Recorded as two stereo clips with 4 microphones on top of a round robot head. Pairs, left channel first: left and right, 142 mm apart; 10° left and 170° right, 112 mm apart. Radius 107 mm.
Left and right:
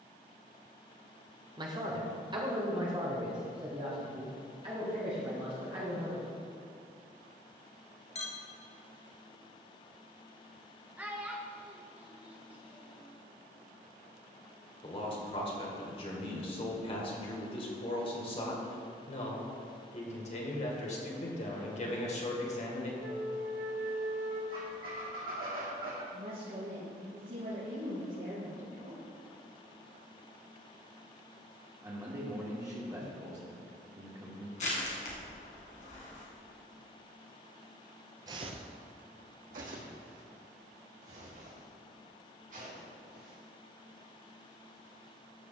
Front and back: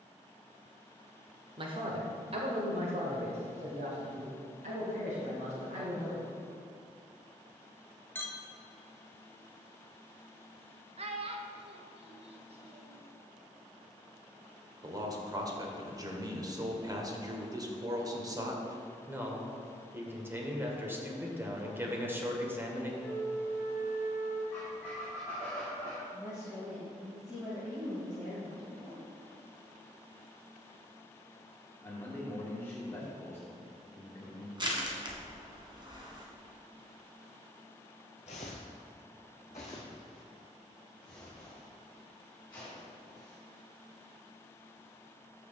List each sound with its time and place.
1.6 s a man speaking: 145° right, 1.3 m; by 6.2 s 150° right, 4 m
8.2 s a clink: 75° left, 1.1 m
11.0 s a child speaking: 170° right, 0.9 m
14.8 s a man speaking: 135° left, 1.7 m
19.1 s a man speaking: 120° left, 1.8 m
23.0 s a flute: 75° right, 1.6 m
24.5 s a squeak: 75° right, 2.5 m
26.1 s a woman speaking: 100° right, 3 m
31.8 s a man speaking: 50° right, 1.5 m
34.6 s crushing: 140° left, 1.8 m
38.3 s footsteps: 35° right, 0.5 m; by 43.4 s 70° right, 5 m